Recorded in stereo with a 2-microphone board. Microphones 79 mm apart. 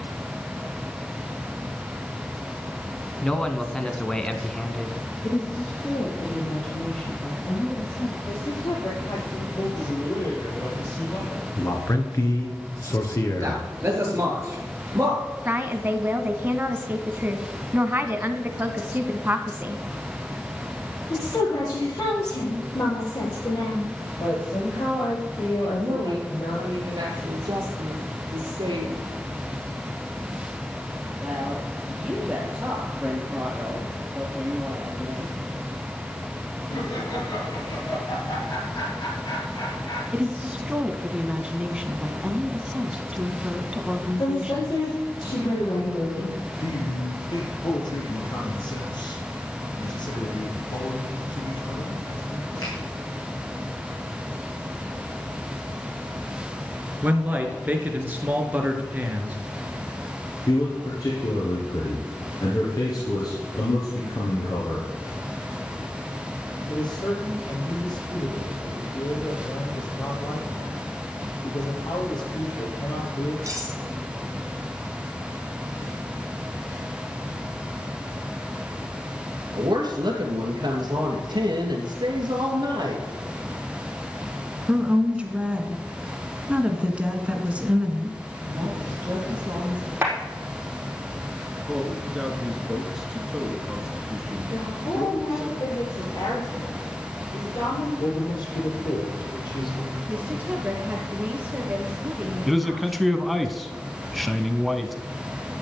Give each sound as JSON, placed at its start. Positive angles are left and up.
{"t": 3.2, "sound": "a man speaking", "side_deg": 10, "distance_m": 1.2}
{"t": 5.2, "sound": "a woman speaking", "side_deg": 40, "distance_m": 3.5}
{"t": 8.2, "sound": "a woman speaking", "side_deg": 60, "distance_m": 8.5}
{"t": 9.6, "sound": "a man speaking", "side_deg": 45, "distance_m": 6.5}
{"t": 11.6, "sound": "a man speaking", "side_deg": 40, "distance_m": 2.0}
{"t": 13.4, "sound": "a man speaking", "side_deg": -30, "distance_m": 3.5}
{"t": 15.4, "sound": "a woman speaking", "side_deg": -25, "distance_m": 1.1}
{"t": 21.1, "sound": "a woman speaking", "side_deg": 55, "distance_m": 4.0}
{"t": 24.2, "sound": "a woman speaking", "side_deg": 75, "distance_m": 5.5}
{"t": 25.6, "sound": "a woman speaking", "side_deg": -70, "distance_m": 4.0}
{"t": 31.2, "sound": "a woman speaking", "side_deg": -10, "distance_m": 3.5}
{"t": 36.7, "sound": "laughter", "side_deg": 60, "distance_m": 4.5}
{"t": 40.1, "sound": "a woman speaking", "side_deg": -10, "distance_m": 1.1}
{"t": 44.2, "sound": "a woman speaking", "side_deg": 65, "distance_m": 5.0}
{"t": 46.6, "sound": "a man speaking", "side_deg": 70, "distance_m": 3.5}
{"t": 52.6, "sound": "a finger snap", "side_deg": 65, "distance_m": 6.5}
{"t": 57.0, "sound": "a man speaking", "side_deg": -20, "distance_m": 1.9}
{"t": 60.5, "sound": "a man speaking", "side_deg": 55, "distance_m": 3.0}
{"t": 66.7, "sound": "a man speaking", "side_deg": 65, "distance_m": 4.5}
{"t": 73.5, "sound": "cutlery clinking", "side_deg": -45, "distance_m": 3.0}
{"t": 79.5, "sound": "a woman speaking", "side_deg": -65, "distance_m": 3.0}
{"t": 84.7, "sound": "a woman speaking", "side_deg": -15, "distance_m": 1.9}
{"t": 88.4, "sound": "a woman speaking", "side_deg": -20, "distance_m": 5.0}
{"t": 90.0, "sound": "a clap", "side_deg": -25, "distance_m": 5.0}
{"t": 91.7, "sound": "a man speaking", "side_deg": -5, "distance_m": 1.8}
{"t": 94.5, "sound": "a woman speaking", "side_deg": 55, "distance_m": 8.0}
{"t": 98.0, "sound": "a man speaking", "side_deg": 70, "distance_m": 4.0}
{"t": 100.1, "sound": "a woman speaking", "side_deg": -20, "distance_m": 4.0}
{"t": 102.5, "sound": "a man speaking", "side_deg": 0, "distance_m": 1.0}